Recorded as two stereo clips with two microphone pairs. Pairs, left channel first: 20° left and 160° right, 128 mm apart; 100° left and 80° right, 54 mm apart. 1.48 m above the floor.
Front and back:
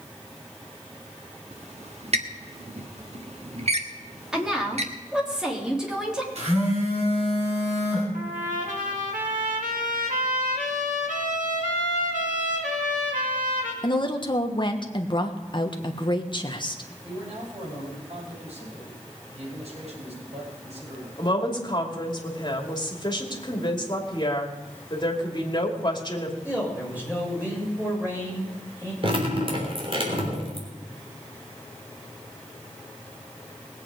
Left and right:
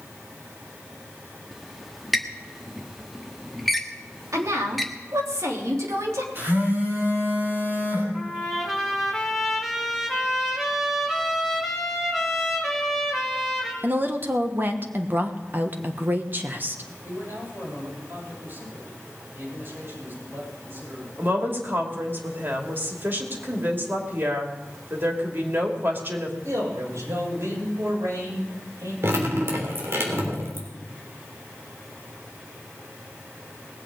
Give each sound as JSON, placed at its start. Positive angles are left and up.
{"t": 1.5, "sound": "a squeak", "azimuth_deg": -165, "distance_m": 1.3}
{"t": 4.3, "sound": "a woman speaking", "azimuth_deg": -75, "distance_m": 3.0}
{"t": 6.3, "sound": "a phone buzzing", "azimuth_deg": -125, "distance_m": 8.0}
{"t": 8.1, "sound": "a trumpet", "azimuth_deg": -165, "distance_m": 2.5}
{"t": 13.8, "sound": "a woman speaking", "azimuth_deg": -30, "distance_m": 1.3}
{"t": 17.0, "sound": "a man speaking", "azimuth_deg": -125, "distance_m": 8.5}
{"t": 21.2, "sound": "a woman speaking", "azimuth_deg": -30, "distance_m": 2.5}
{"t": 26.4, "sound": "a man speaking", "azimuth_deg": -80, "distance_m": 6.5}
{"t": 29.0, "sound": "dripping", "azimuth_deg": -115, "distance_m": 3.0}